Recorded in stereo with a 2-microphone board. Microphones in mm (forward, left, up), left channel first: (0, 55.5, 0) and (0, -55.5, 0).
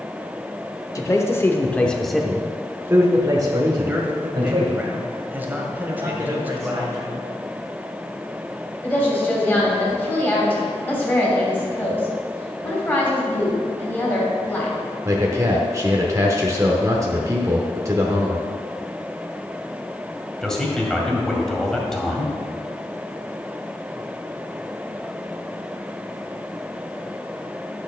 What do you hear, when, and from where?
0.9 s a man speaking: 30° left (ahead or behind), 1.0 m; by 4.8 s 40° right (ahead or behind), 1.6 m
3.8 s a man speaking: 15° right (ahead or behind), 1.7 m
5.9 s a man speaking: 25° right (ahead or behind), 1.2 m
8.8 s a woman speaking: 20° left (ahead or behind), 3 m
15.1 s a man speaking: 25° right (ahead or behind), 0.9 m
20.4 s a man speaking: 5° left (ahead or behind), 2.0 m